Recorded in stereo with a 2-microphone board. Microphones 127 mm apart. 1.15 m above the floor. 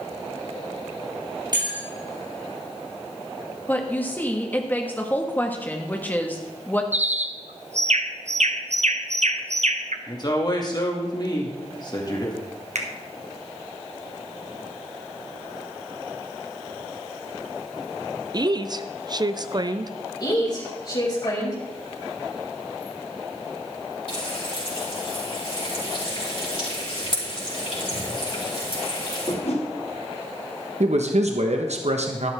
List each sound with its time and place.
1.5 s a bell: 40° right (ahead or behind), 5.5 m
3.7 s a woman speaking: 15° left (ahead or behind), 1.6 m
6.9 s a bird: 75° right (ahead or behind), 0.7 m
10.1 s a woman speaking: 35° left (ahead or behind), 2.5 m
12.8 s a finger snap: 75° right (ahead or behind), 1.5 m
18.3 s a woman speaking: 35° right (ahead or behind), 0.6 m
20.2 s a woman speaking: 35° left (ahead or behind), 6 m
24.1 s frying: 50° left (ahead or behind), 3.5 m
29.4 s a whoosh: 60° left (ahead or behind), 2 m
30.8 s a man speaking: 70° right (ahead or behind), 1.2 m